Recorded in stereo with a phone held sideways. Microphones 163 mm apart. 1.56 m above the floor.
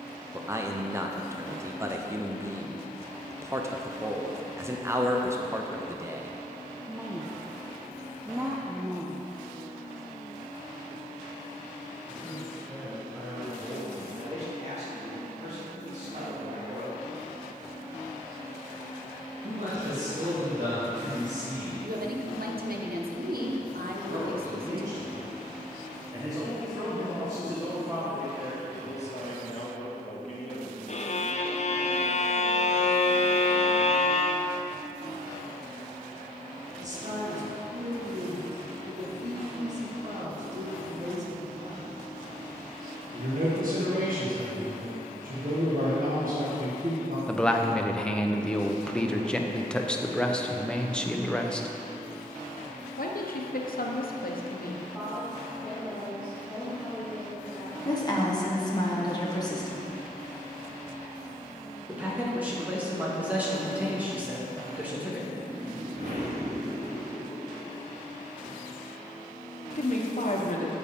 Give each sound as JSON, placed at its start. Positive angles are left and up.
{"t": 0.3, "sound": "a man speaking", "side_deg": -15, "distance_m": 0.6}
{"t": 6.9, "sound": "a woman speaking", "side_deg": -15, "distance_m": 0.5}
{"t": 12.1, "sound": "a man speaking", "side_deg": 0, "distance_m": 2.0}
{"t": 14.2, "sound": "a man speaking", "side_deg": -45, "distance_m": 3.0}
{"t": 19.4, "sound": "a man speaking", "side_deg": -55, "distance_m": 1.6}
{"t": 21.8, "sound": "a woman speaking", "side_deg": -75, "distance_m": 1.1}
{"t": 24.1, "sound": "a man speaking", "side_deg": -25, "distance_m": 1.6}
{"t": 28.7, "sound": "a man speaking", "side_deg": 45, "distance_m": 1.6}
{"t": 30.9, "sound": "a violin", "side_deg": 50, "distance_m": 0.5}
{"t": 36.8, "sound": "a woman speaking", "side_deg": -50, "distance_m": 1.8}
{"t": 43.1, "sound": "a man speaking", "side_deg": -60, "distance_m": 1.5}
{"t": 47.3, "sound": "a man speaking", "side_deg": 5, "distance_m": 0.7}
{"t": 53.0, "sound": "a woman speaking", "side_deg": 70, "distance_m": 0.9}
{"t": 54.9, "sound": "a woman speaking", "side_deg": -10, "distance_m": 1.7}
{"t": 57.9, "sound": "a woman speaking", "side_deg": 25, "distance_m": 1.3}
{"t": 61.9, "sound": "a man speaking", "side_deg": -10, "distance_m": 1.7}
{"t": 65.3, "sound": "a whoosh", "side_deg": -65, "distance_m": 3.0}
{"t": 69.8, "sound": "a woman speaking", "side_deg": 50, "distance_m": 1.0}